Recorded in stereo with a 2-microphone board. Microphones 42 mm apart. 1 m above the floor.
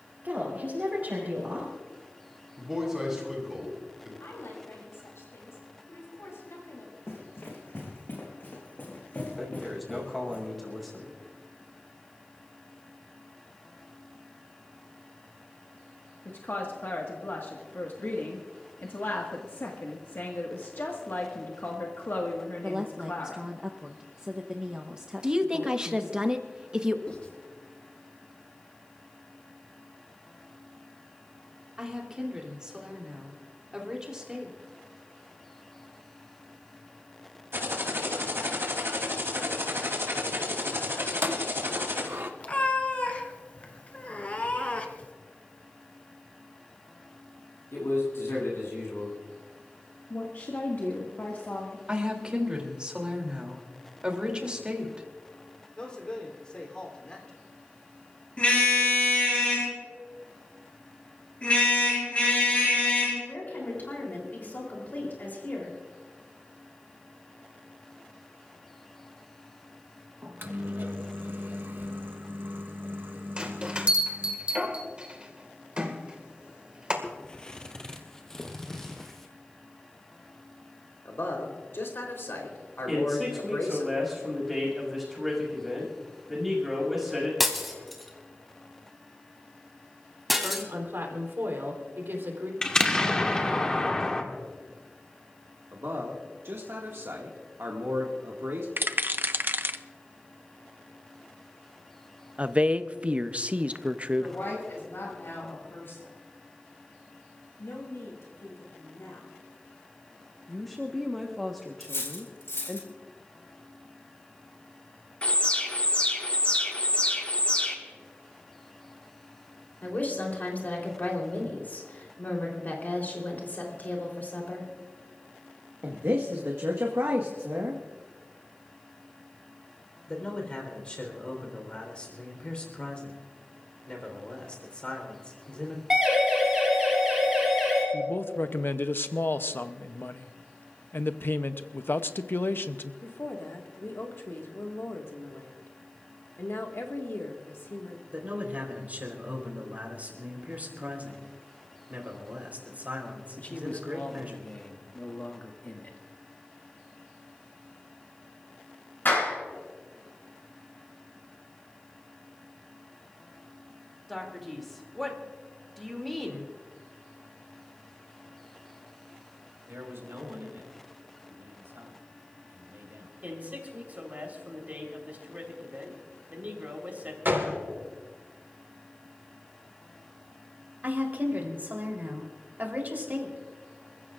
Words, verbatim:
Go, he's never turned you off. The boy's ice twinkle. I like writing such things, but of course nothing. But there is no call on me to listen. Which caused Clara to blush at the first reading, and to laugh at the second, saying that it was just like him to call her Chloe when her name was Clara. The left leg was drawn upward, so that the knee almost touched. Do you think I should have done it if you... I have kindred in Salerno, of rich estate. It was deserted as usual. What should I do if I saw... I have kindred in Salerno, of rich estate. No civilian could say halt in that. Where can retirement be so complete as here? Above, just out of sight, are in six weeks or less from the date of this terrific event, the Negro was set it. On platinum foil, it gives a green. Above, just out of sight, are moored a brace. A vague fear seized Gertrude. Your wife is not now a person. No need to think of them now. You shall be my foster children, and I wish sometimes that I could bridle Minnie's, murmured Rebecca as she went to set the table for supper. And this is the Church of Christ, sir. That no inhabitant should have opened the lattice may appear surprising. Nevertheless, that silence is in a... We both recommended a small sum in money, and the payment without stipulation to... Before that, we oak trees were lords in the land. And now every year I see my... That no inhabitant should have opened a lattice may appear surprising. Nevertheless, that silence is in a great measure no longer in it. Socrates, what do you mean? There was no one in it. In six weeks or less from the date of this terrific event, the Negro was set. I have kindred in Salerno, of rich estate.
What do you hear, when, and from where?
0.2 s a woman speaking: 35° right (ahead or behind), 5 m
2.6 s a man speaking: 10° right (ahead or behind), 7 m
4.2 s a woman speaking: 85° left, 7 m
7.1 s running footsteps: 70° left (ahead or behind), 3.5 m; by 10.4 s 40° left (ahead or behind), 6.5 m
9.4 s a man speaking: centre (ahead or behind), 6 m
16.2 s a woman speaking: 60° left (ahead or behind), 1.6 m
22.6 s a woman speaking: 20° right (ahead or behind), 0.9 m
25.2 s a woman speaking: 20° right (ahead or behind), 1.3 m
27.1 s writing: 25° left (ahead or behind), 9 m
31.8 s a woman speaking: 15° right (ahead or behind), 3 m
37.5 s typing on a keyboard: 70° right (ahead or behind), 3 m
41.1 s keys jangling: 65° right (ahead or behind), 1.2 m
42.4 s a cat meowing: 35° left (ahead or behind), 1.5 m
47.7 s a man speaking: 80° left, 9.5 m
50.1 s a woman speaking: 50° left (ahead or behind), 2 m
51.9 s a woman speaking: 25° right (ahead or behind), 3 m
55.8 s a man speaking: 25° left (ahead or behind), 3 m
58.4 s a car horn: 30° left (ahead or behind), 7.5 m
63.2 s a woman speaking: 50° left (ahead or behind), 3.5 m
70.2 s a microwave: 55° right (ahead or behind), 1.1 m
73.4 s a bell: 25° right (ahead or behind), 1.8 m
77.0 s footsteps: 25° left (ahead or behind), 1.1 m; by 79.3 s 10° left (ahead or behind), 2.5 m
81.0 s a man speaking: 75° left (ahead or behind), 3.5 m
82.9 s a man speaking: centre (ahead or behind), 6.5 m
87.4 s breaking glass: centre (ahead or behind), 1.8 m
90.4 s a woman speaking: 65° right (ahead or behind), 3.5 m
92.6 s an explosion: 20° left (ahead or behind), 1.2 m
95.7 s a man speaking: 75° right (ahead or behind), 2 m
98.8 s a rattle: 55° right (ahead or behind), 0.6 m
102.4 s a woman speaking: 30° right (ahead or behind), 0.6 m
104.2 s a woman speaking: 65° left (ahead or behind), 7.5 m
107.6 s a woman speaking: 85° left, 6.5 m
110.5 s a woman speaking: 5° left (ahead or behind), 1.2 m
111.8 s cutlery clinking: 80° left, 3 m
115.2 s an alarm: 30° left (ahead or behind), 1.5 m
119.8 s a woman speaking: 45° left (ahead or behind), 3.5 m
125.8 s a man speaking: 70° right (ahead or behind), 1.4 m
130.1 s a man speaking: 25° left (ahead or behind), 4 m
135.9 s a siren: 10° right (ahead or behind), 8.5 m; by 137.8 s centre (ahead or behind), 10 m
137.9 s a man speaking: 60° left (ahead or behind), 0.7 m
143.0 s a woman speaking: 65° left (ahead or behind), 1.8 m
148.1 s a man speaking: 40° right (ahead or behind), 3.5 m
153.4 s a man speaking: 40° left (ahead or behind), 1.7 m
159.1 s a clap: 55° left (ahead or behind), 8.5 m
164.1 s a man speaking: 5° left (ahead or behind), 2.5 m
169.7 s a man speaking: 75° right (ahead or behind), 4.5 m
173.2 s a man speaking: 40° right (ahead or behind), 3.5 m
177.2 s a gunshot: 60° right (ahead or behind), 4 m
180.8 s a woman speaking: 45° right (ahead or behind), 3.5 m